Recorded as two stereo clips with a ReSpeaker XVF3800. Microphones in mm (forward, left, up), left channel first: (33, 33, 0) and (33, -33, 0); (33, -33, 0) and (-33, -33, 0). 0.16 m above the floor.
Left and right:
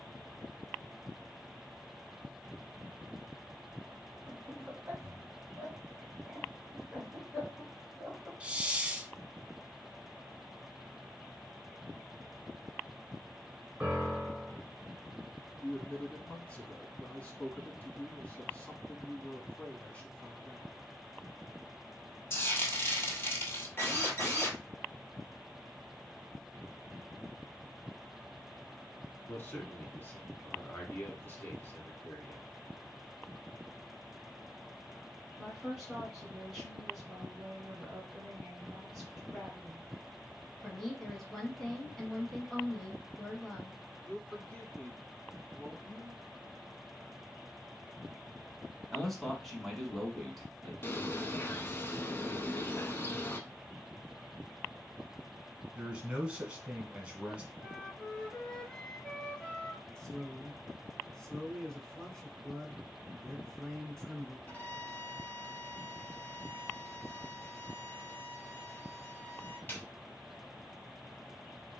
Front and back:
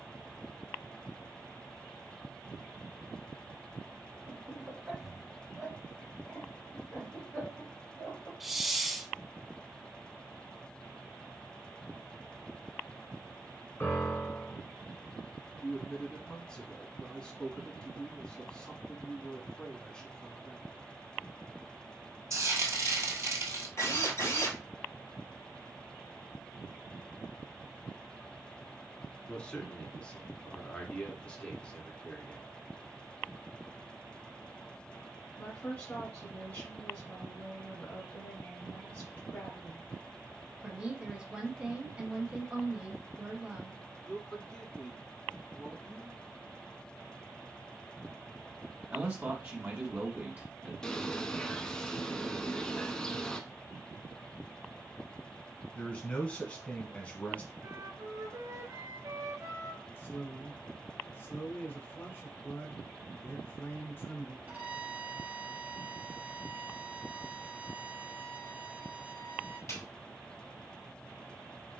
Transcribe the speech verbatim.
You admitted it months ago when I spoke of it to you as of something you were afraid I should find out. Well, certainly, Hassan. Our idea of the state is never carried out. My first observation was by way of opening a masked battery. For me, there is one thing, and one thing only, your love. You'll forgive me, won't you? Alice thought she might as well wait. There is no such thing as rest. Slowly, slowly as a flush of blood, a red flame trembled.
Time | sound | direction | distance
4.3 | laughter | 140° right | 1.7 m
8.4 | a hiss | 100° right | 0.5 m
13.8 | a piano | 20° right | 1.6 m
15.6 | a man speaking | 60° left | 1.1 m
22.3 | frying | 140° left | 1.4 m
23.8 | a drill | 30° left | 2 m
29.3 | a man speaking | 60° left | 1.4 m
35.4 | a woman speaking | straight ahead | 1.6 m
40.6 | a woman speaking | 165° left | 1.2 m
44.0 | a woman speaking | 60° left | 1.2 m
48.9 | a man speaking | 170° left | 1.1 m
50.8 | a bird | 70° left | 0.6 m
55.8 | a man speaking | 40° right | 1.2 m
57.6 | a flute | 165° left | 0.7 m
59.9 | a man speaking | 15° left | 1.4 m
64.5 | a violin | 145° left | 1.1 m
69.7 | a snare drum | 35° left | 2.5 m